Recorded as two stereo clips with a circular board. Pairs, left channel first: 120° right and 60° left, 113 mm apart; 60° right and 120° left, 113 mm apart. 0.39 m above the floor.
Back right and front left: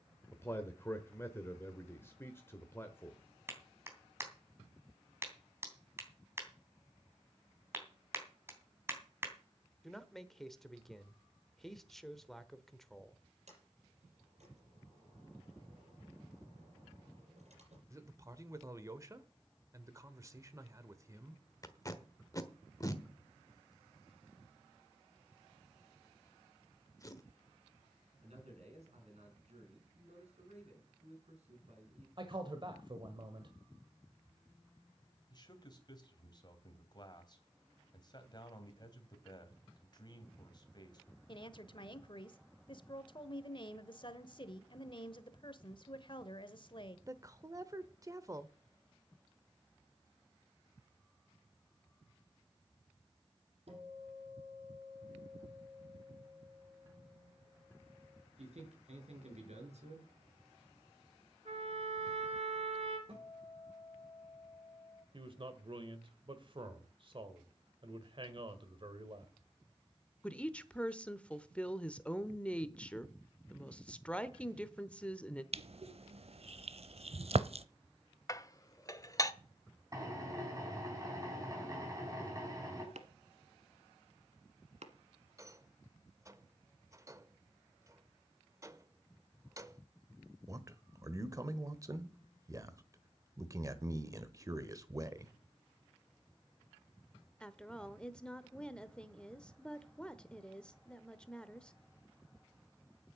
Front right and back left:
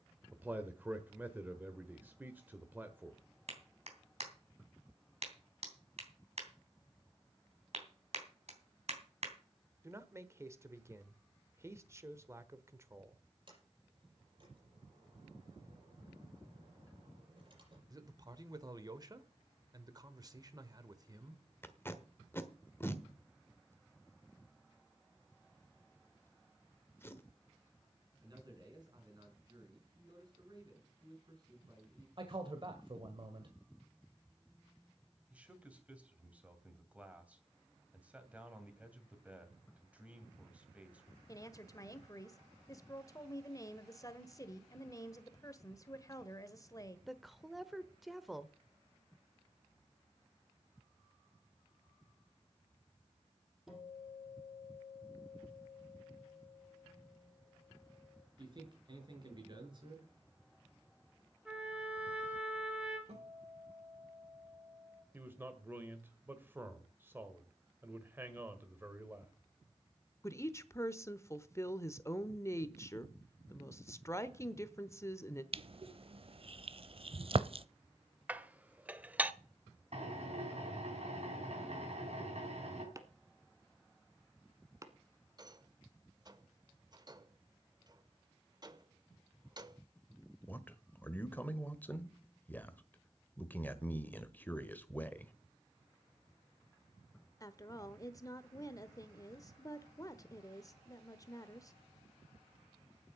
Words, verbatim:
Apply the correct method of everyday speech to the platform. Do not make haste to begin. Haste shows lack of control. Is it the parting with Alyosha? And the conversation I had with him? Another day, as Avenant journeyed, he noticed a raven who was pursued by Eve. I called her back for one moment. He shook his fist at himself in the glass and sat down on the edge of the bed to dream for a space. In answer to my inquiries, this girl told me the name of the southern city and the names of the persons who had held her as a slave. The clever devil. Do you think anything can be done, Simon? He was not brilliant, but firm, solid, and would hang on to the very last. Could each person fulfill his own nature, the most striking differences in it? What? Are you coming, Watson? He asked, looking at me in a curious way. After all, it's not when a thing is, but what it is, that much matters.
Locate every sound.
0.3 s a man speaking: 175° right, 1.1 m
3.5 s a clap: 125° left, 3 m
9.8 s a man speaking: 155° left, 1.1 m
13.5 s a sliding door: 75° left, 7.5 m
17.9 s a man speaking: 100° left, 1.2 m
21.6 s tape being pulled: 105° right, 1.2 m
28.2 s a man speaking: 70° left, 5.5 m
32.2 s a man speaking: 90° left, 1.3 m
35.3 s a man speaking: 165° right, 3 m
41.3 s a woman speaking: 105° right, 1.1 m
47.1 s a woman speaking: 30° left, 0.9 m
53.7 s a guitar: 35° left, 4.5 m
58.4 s a man speaking: 75° left, 4.5 m
61.5 s a trumpet: 40° left, 3.5 m
63.1 s a guitar: 95° left, 6 m
65.1 s a man speaking: 55° left, 1.7 m
70.2 s a woman speaking: 55° right, 0.8 m
75.5 s crushing: 85° left, 0.5 m
78.3 s dishes clattering: 170° right, 0.7 m
79.9 s a drill: 120° left, 4 m
83.0 s chopping: 60° left, 1.3 m
85.4 s a rattle: 105° left, 0.8 m
90.5 s a man speaking: 10° left, 1.2 m
97.4 s a woman speaking: 45° right, 0.9 m